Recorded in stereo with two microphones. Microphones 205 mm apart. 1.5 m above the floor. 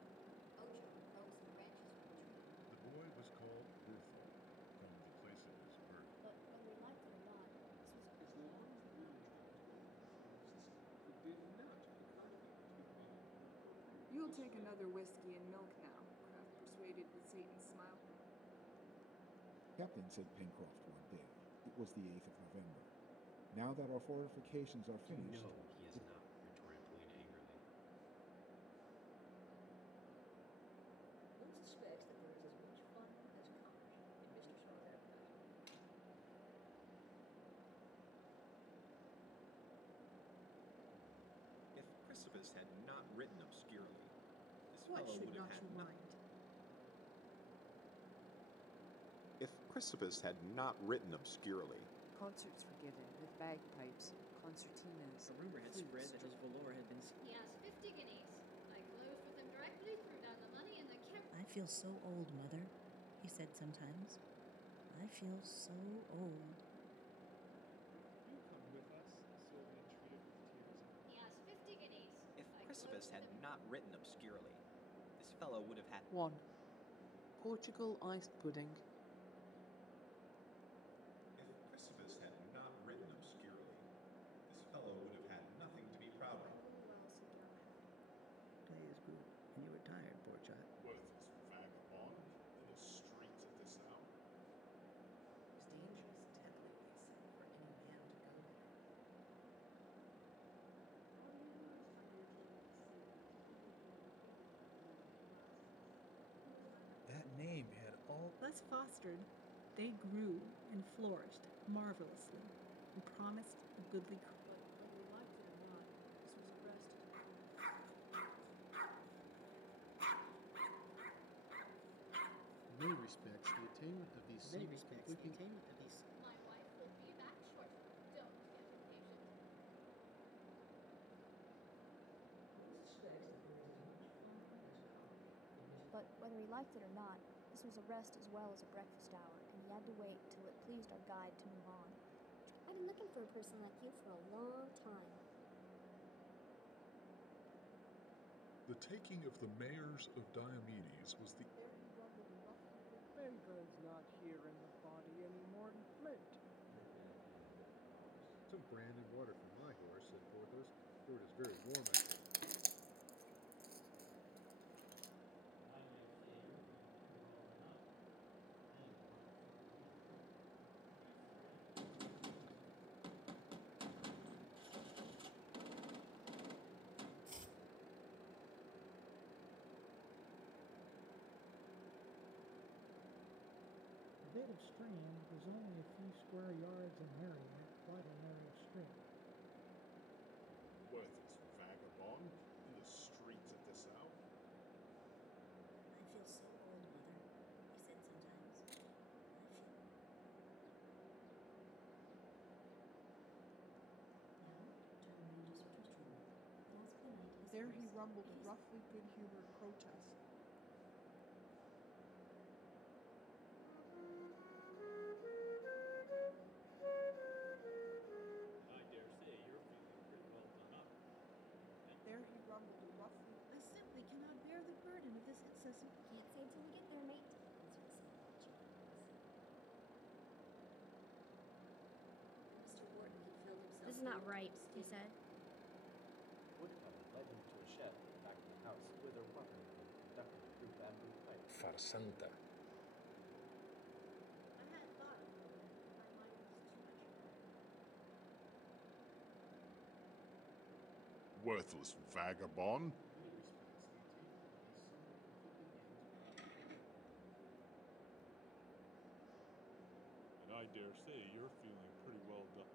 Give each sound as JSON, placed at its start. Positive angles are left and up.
{"t": 0.6, "sound": "a woman speaking", "side_deg": 20, "distance_m": 5.5}
{"t": 2.7, "sound": "a man speaking", "side_deg": 70, "distance_m": 0.9}
{"t": 6.2, "sound": "a woman speaking", "side_deg": -35, "distance_m": 3.5}
{"t": 8.2, "sound": "a man speaking", "side_deg": -60, "distance_m": 4.0}
{"t": 14.1, "sound": "a woman speaking", "side_deg": -10, "distance_m": 3.0}
{"t": 19.8, "sound": "a man speaking", "side_deg": -35, "distance_m": 0.8}
{"t": 25.1, "sound": "a man speaking", "side_deg": -5, "distance_m": 4.5}
{"t": 31.4, "sound": "a man speaking", "side_deg": -60, "distance_m": 5.5}
{"t": 35.7, "sound": "a snare drum", "side_deg": -55, "distance_m": 8.0}
{"t": 41.8, "sound": "a man speaking", "side_deg": -85, "distance_m": 2.0}
{"t": 44.9, "sound": "a woman speaking", "side_deg": -80, "distance_m": 2.0}
{"t": 49.4, "sound": "a man speaking", "side_deg": 20, "distance_m": 0.7}
{"t": 52.1, "sound": "a woman speaking", "side_deg": 15, "distance_m": 0.6}
{"t": 55.3, "sound": "a man speaking", "side_deg": -65, "distance_m": 1.7}
{"t": 57.2, "sound": "a woman speaking", "side_deg": -70, "distance_m": 4.5}
{"t": 61.3, "sound": "a woman speaking", "side_deg": -45, "distance_m": 0.9}
{"t": 68.3, "sound": "a man speaking", "side_deg": -40, "distance_m": 2.0}
{"t": 71.1, "sound": "a woman speaking", "side_deg": -35, "distance_m": 6.5}
{"t": 72.4, "sound": "a man speaking", "side_deg": 0, "distance_m": 1.5}
{"t": 76.1, "sound": "a woman speaking", "side_deg": 20, "distance_m": 0.6}
{"t": 81.4, "sound": "a man speaking", "side_deg": -60, "distance_m": 7.5}
{"t": 86.4, "sound": "a woman speaking", "side_deg": -85, "distance_m": 3.0}
{"t": 88.7, "sound": "a man speaking", "side_deg": -70, "distance_m": 0.8}
{"t": 90.8, "sound": "a man speaking", "side_deg": -30, "distance_m": 4.5}
{"t": 95.5, "sound": "a woman speaking", "side_deg": -80, "distance_m": 7.0}
{"t": 101.2, "sound": "a woman speaking", "side_deg": -50, "distance_m": 5.0}
{"t": 107.1, "sound": "a man speaking", "side_deg": 50, "distance_m": 1.0}
{"t": 108.4, "sound": "a woman speaking", "side_deg": -75, "distance_m": 0.9}
{"t": 114.5, "sound": "a woman speaking", "side_deg": -80, "distance_m": 3.0}
{"t": 117.1, "sound": "a dog barking", "side_deg": -70, "distance_m": 3.5}
{"t": 122.7, "sound": "a man speaking", "side_deg": 50, "distance_m": 1.6}
{"t": 124.4, "sound": "a man speaking", "side_deg": -65, "distance_m": 1.1}
{"t": 126.1, "sound": "a woman speaking", "side_deg": -55, "distance_m": 5.0}
{"t": 132.6, "sound": "a man speaking", "side_deg": -65, "distance_m": 6.0}
{"t": 135.9, "sound": "a woman speaking", "side_deg": -15, "distance_m": 0.8}
{"t": 142.7, "sound": "a woman speaking", "side_deg": -25, "distance_m": 2.0}
{"t": 148.7, "sound": "a man speaking", "side_deg": 70, "distance_m": 0.7}
{"t": 151.6, "sound": "a woman speaking", "side_deg": -20, "distance_m": 2.0}
{"t": 153.2, "sound": "a woman speaking", "side_deg": -10, "distance_m": 0.7}
{"t": 156.6, "sound": "a man speaking", "side_deg": -65, "distance_m": 7.5}
{"t": 158.5, "sound": "a man speaking", "side_deg": 80, "distance_m": 0.6}
{"t": 161.4, "sound": "chewing", "side_deg": -50, "distance_m": 0.8}
{"t": 165.6, "sound": "a man speaking", "side_deg": -45, "distance_m": 9.5}
{"t": 171.8, "sound": "a gunshot", "side_deg": -25, "distance_m": 2.0}
{"t": 177.3, "sound": "chopping", "side_deg": -40, "distance_m": 3.0}
{"t": 184.2, "sound": "a man speaking", "side_deg": -75, "distance_m": 0.9}
{"t": 190.8, "sound": "a man speaking", "side_deg": 30, "distance_m": 1.7}
{"t": 195.9, "sound": "a woman speaking", "side_deg": -60, "distance_m": 5.0}
{"t": 198.7, "sound": "a camera shutter", "side_deg": -50, "distance_m": 3.0}
{"t": 204.4, "sound": "a woman speaking", "side_deg": -65, "distance_m": 9.5}
{"t": 207.5, "sound": "a woman speaking", "side_deg": -5, "distance_m": 2.0}
{"t": 213.6, "sound": "a flute", "side_deg": 15, "distance_m": 3.0}
{"t": 218.6, "sound": "a man speaking", "side_deg": -40, "distance_m": 4.0}
{"t": 222.1, "sound": "a woman speaking", "side_deg": -10, "distance_m": 3.5}
{"t": 223.5, "sound": "a woman speaking", "side_deg": -65, "distance_m": 1.8}
{"t": 226.0, "sound": "a woman speaking", "side_deg": -20, "distance_m": 3.0}
{"t": 232.5, "sound": "a woman speaking", "side_deg": -55, "distance_m": 5.0}
{"t": 233.8, "sound": "a woman speaking", "side_deg": 5, "distance_m": 1.3}
{"t": 236.6, "sound": "a man speaking", "side_deg": -30, "distance_m": 3.0}
{"t": 241.5, "sound": "a man speaking", "side_deg": 55, "distance_m": 0.6}
{"t": 244.6, "sound": "a woman speaking", "side_deg": -60, "distance_m": 4.5}
{"t": 251.4, "sound": "a man speaking", "side_deg": 0, "distance_m": 0.5}
{"t": 253.0, "sound": "a man speaking", "side_deg": -45, "distance_m": 9.5}
{"t": 256.1, "sound": "a drawer", "side_deg": -60, "distance_m": 1.9}
{"t": 260.4, "sound": "a man speaking", "side_deg": -30, "distance_m": 0.7}